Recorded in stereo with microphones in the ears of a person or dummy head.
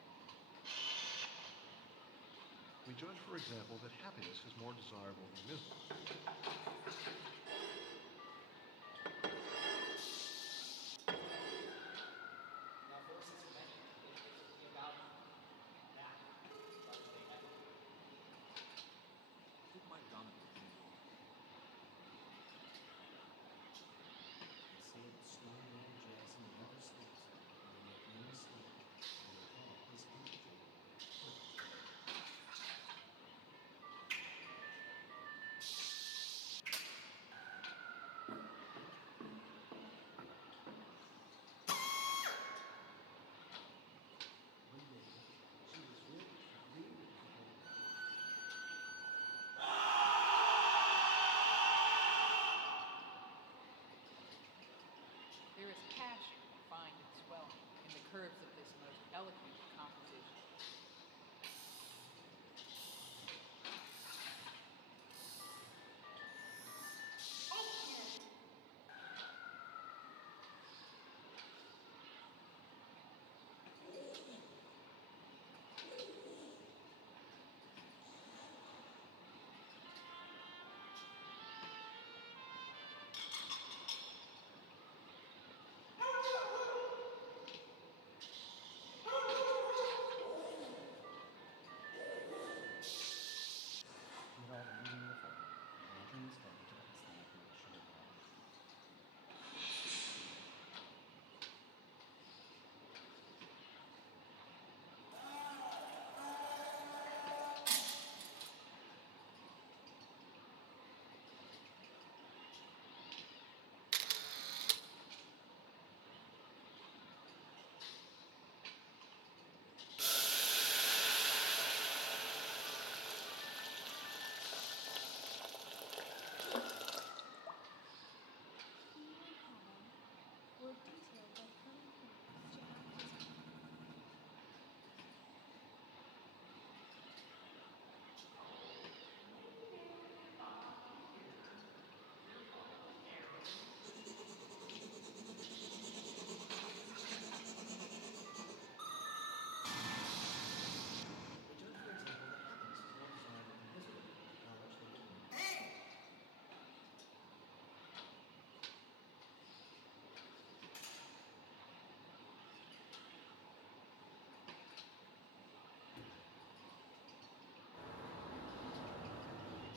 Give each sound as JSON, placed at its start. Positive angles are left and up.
{"t": 0.6, "sound": "a camera shutter", "side_deg": -30, "distance_m": 0.9}
{"t": 2.9, "sound": "a man speaking", "side_deg": 5, "distance_m": 0.6}
{"t": 5.7, "sound": "knocking", "side_deg": -60, "distance_m": 1.0}
{"t": 7.5, "sound": "dishes clattering", "side_deg": -45, "distance_m": 0.8}
{"t": 12.9, "sound": "a man speaking", "side_deg": -25, "distance_m": 4.0}
{"t": 16.5, "sound": "a phone ringing", "side_deg": -70, "distance_m": 1.4}
{"t": 19.7, "sound": "a man speaking", "side_deg": -15, "distance_m": 0.6}
{"t": 24.7, "sound": "a man speaking", "side_deg": 70, "distance_m": 1.6}
{"t": 31.6, "sound": "a whoosh", "side_deg": -75, "distance_m": 3.0}
{"t": 38.3, "sound": "footsteps", "side_deg": -50, "distance_m": 2.5}
{"t": 41.7, "sound": "a drill", "side_deg": 65, "distance_m": 1.8}
{"t": 44.6, "sound": "a woman speaking", "side_deg": -50, "distance_m": 1.2}
{"t": 47.6, "sound": "a violin", "side_deg": -80, "distance_m": 4.0}
{"t": 49.6, "sound": "a scream", "side_deg": -70, "distance_m": 5.0}
{"t": 55.6, "sound": "a woman speaking", "side_deg": -10, "distance_m": 0.9}
{"t": 61.4, "sound": "cutlery clinking", "side_deg": -50, "distance_m": 6.0}
{"t": 67.5, "sound": "a child speaking", "side_deg": -55, "distance_m": 2.0}
{"t": 73.8, "sound": "a zipper", "side_deg": 30, "distance_m": 1.4}
{"t": 79.8, "sound": "a trumpet", "side_deg": -35, "distance_m": 2.5}
{"t": 83.1, "sound": "dishes clattering", "side_deg": 35, "distance_m": 3.0}
{"t": 86.0, "sound": "a dog barking", "side_deg": 30, "distance_m": 4.5}
{"t": 90.2, "sound": "a zipper", "side_deg": 5, "distance_m": 4.5}
{"t": 94.4, "sound": "a man speaking", "side_deg": 0, "distance_m": 0.7}
{"t": 99.3, "sound": "a sneeze", "side_deg": -10, "distance_m": 3.5}
{"t": 105.1, "sound": "a blender", "side_deg": -50, "distance_m": 4.0}
{"t": 107.7, "sound": "breaking glass", "side_deg": -45, "distance_m": 1.3}
{"t": 113.9, "sound": "a camera shutter", "side_deg": -50, "distance_m": 0.6}
{"t": 120.0, "sound": "boiling", "side_deg": 0, "distance_m": 0.7}
{"t": 126.4, "sound": "a splash", "side_deg": 30, "distance_m": 0.5}
{"t": 128.9, "sound": "a woman speaking", "side_deg": 30, "distance_m": 0.8}
{"t": 132.3, "sound": "a gunshot", "side_deg": -70, "distance_m": 4.5}
{"t": 138.3, "sound": "a woman speaking", "side_deg": -85, "distance_m": 5.5}
{"t": 143.8, "sound": "writing", "side_deg": -20, "distance_m": 0.8}
{"t": 148.8, "sound": "an explosion", "side_deg": 0, "distance_m": 1.9}
{"t": 151.5, "sound": "a man speaking", "side_deg": 40, "distance_m": 3.5}
{"t": 155.3, "sound": "a shout", "side_deg": 70, "distance_m": 1.9}
{"t": 160.7, "sound": "a gunshot", "side_deg": 15, "distance_m": 6.5}
{"t": 165.9, "sound": "a cupboard door", "side_deg": 50, "distance_m": 1.2}
{"t": 167.7, "sound": "a door slam", "side_deg": -10, "distance_m": 5.0}